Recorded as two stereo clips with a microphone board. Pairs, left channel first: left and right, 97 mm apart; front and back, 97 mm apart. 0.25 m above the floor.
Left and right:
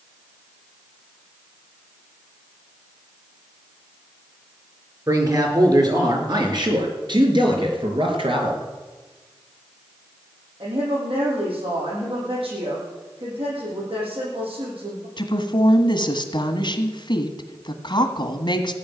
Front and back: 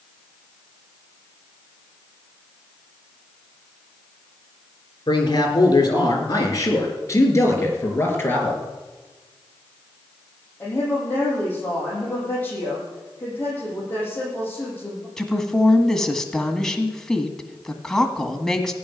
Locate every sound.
5.1 s a man speaking: 40° right, 3.5 m; by 8.6 s 70° right, 4 m
10.6 s a woman speaking: 70° right, 9.5 m
15.2 s a woman speaking: 85° left, 1.6 m